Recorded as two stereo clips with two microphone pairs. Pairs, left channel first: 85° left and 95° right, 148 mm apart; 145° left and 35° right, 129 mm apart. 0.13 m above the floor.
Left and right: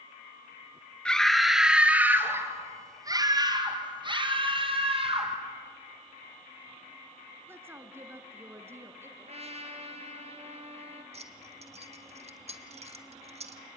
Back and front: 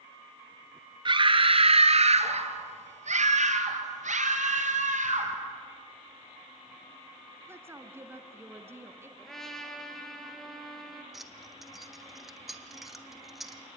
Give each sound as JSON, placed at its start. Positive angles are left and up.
{"t": 1.1, "sound": "a scream", "azimuth_deg": 5, "distance_m": 1.6}
{"t": 7.5, "sound": "a woman speaking", "azimuth_deg": -60, "distance_m": 1.3}
{"t": 9.2, "sound": "a trumpet", "azimuth_deg": -125, "distance_m": 2.5}
{"t": 11.1, "sound": "keys jangling", "azimuth_deg": -120, "distance_m": 1.4}